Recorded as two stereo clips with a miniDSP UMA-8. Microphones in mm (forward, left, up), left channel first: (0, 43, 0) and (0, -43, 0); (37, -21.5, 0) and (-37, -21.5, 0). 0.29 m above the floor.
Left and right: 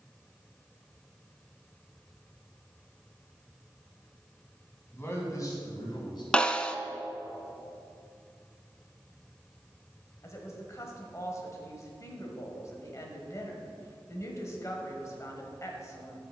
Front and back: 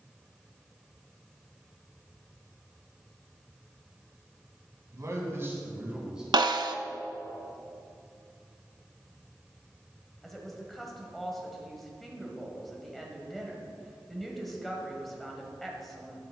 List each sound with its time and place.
4.9 s a man speaking: 150° left, 2.5 m; by 6.2 s 100° left, 3 m
6.3 s a snare drum: 170° left, 0.5 m
10.2 s a woman speaking: 85° left, 1.6 m